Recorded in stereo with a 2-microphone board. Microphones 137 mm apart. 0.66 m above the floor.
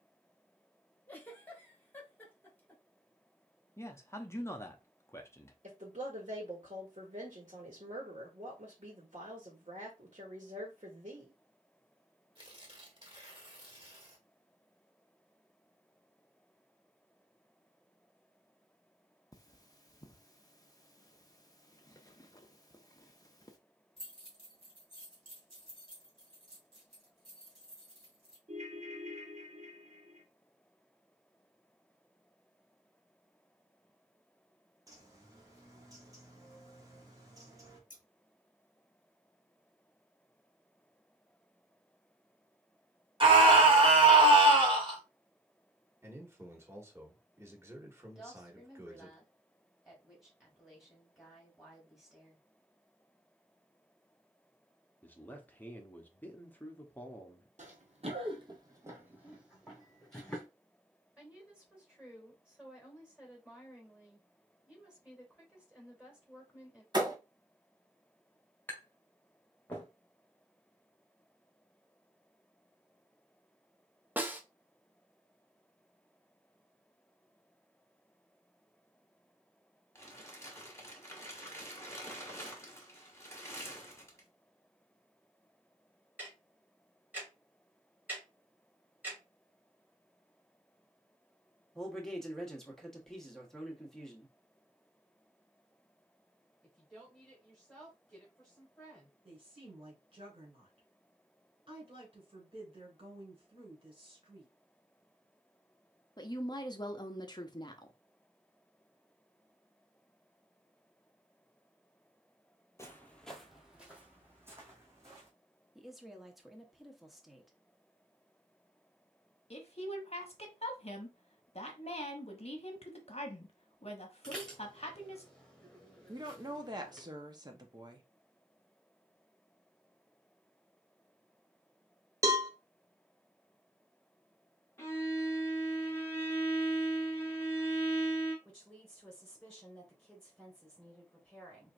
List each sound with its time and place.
1.1 s a giggle: 15° left (ahead or behind), 1.3 m
3.8 s a man speaking: 20° left (ahead or behind), 0.7 m
5.6 s a woman speaking: 55° right (ahead or behind), 1.3 m
12.3 s tearing paper: 40° right (ahead or behind), 1.5 m
19.3 s cutlery clinking: 25° left (ahead or behind), 0.6 m
24.0 s keys jangling: 35° right (ahead or behind), 2.5 m
28.5 s a ringtone: 55° right (ahead or behind), 0.7 m
34.9 s a bird: 25° right (ahead or behind), 1.4 m
37.9 s scissors: 70° left (ahead or behind), 0.7 m
43.2 s a scream: 35° right (ahead or behind), 1.9 m
46.0 s a man speaking: 20° right (ahead or behind), 1.2 m
48.1 s a woman speaking: centre (ahead or behind), 2.5 m
55.0 s a man speaking: 15° left (ahead or behind), 0.9 m
57.6 s running footsteps: 60° right (ahead or behind), 1.2 m; by 60.5 s 10° left (ahead or behind), 2.5 m
61.2 s a woman speaking: 10° right (ahead or behind), 3 m
66.9 s a thud: 30° right (ahead or behind), 1.3 m
68.7 s tapping: 15° left (ahead or behind), 1.3 m
74.2 s a snare drum: 15° right (ahead or behind), 0.7 m
80.0 s crumpling: 20° left (ahead or behind), 1.4 m
86.2 s ticking: 15° right (ahead or behind), 2.5 m
91.8 s a man speaking: 5° left (ahead or behind), 1.2 m
96.6 s a woman speaking: 5° left (ahead or behind), 1.9 m
99.2 s a woman speaking: 40° right (ahead or behind), 2.5 m
106.2 s a woman speaking: 30° left (ahead or behind), 0.7 m
112.8 s footsteps: 20° left (ahead or behind), 0.8 m; by 115.3 s 20° right (ahead or behind), 2 m
115.8 s a woman speaking: centre (ahead or behind), 0.8 m
119.5 s a woman speaking: 45° left (ahead or behind), 1.0 m
124.2 s dishes clattering: 5° left (ahead or behind), 1.8 m
126.1 s a woman speaking: 30° right (ahead or behind), 0.8 m
132.2 s a cowbell: 25° right (ahead or behind), 0.8 m
134.8 s a violin: 20° left (ahead or behind), 1.0 m
138.4 s a woman speaking: 5° left (ahead or behind), 3 m